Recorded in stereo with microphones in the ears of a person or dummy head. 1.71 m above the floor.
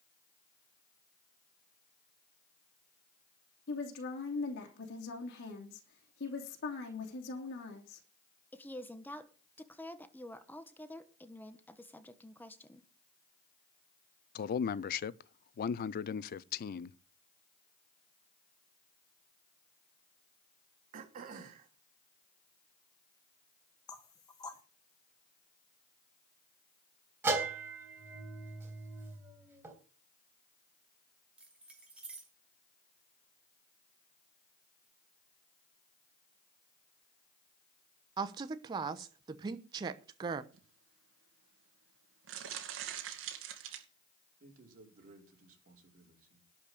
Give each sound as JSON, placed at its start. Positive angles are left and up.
{"t": 3.7, "sound": "a woman speaking", "side_deg": 60, "distance_m": 3.0}
{"t": 8.5, "sound": "a woman speaking", "side_deg": 15, "distance_m": 1.4}
{"t": 14.3, "sound": "a man speaking", "side_deg": 55, "distance_m": 0.5}
{"t": 20.9, "sound": "throat clearing", "side_deg": -50, "distance_m": 2.0}
{"t": 23.9, "sound": "knocking", "side_deg": 15, "distance_m": 1.4}
{"t": 27.2, "sound": "a bell", "side_deg": -10, "distance_m": 3.0}
{"t": 31.4, "sound": "keys jangling", "side_deg": -10, "distance_m": 2.5}
{"t": 38.2, "sound": "a woman speaking", "side_deg": -20, "distance_m": 1.0}
{"t": 40.5, "sound": "crumpling", "side_deg": -75, "distance_m": 2.5}
{"t": 44.4, "sound": "a man speaking", "side_deg": -40, "distance_m": 4.5}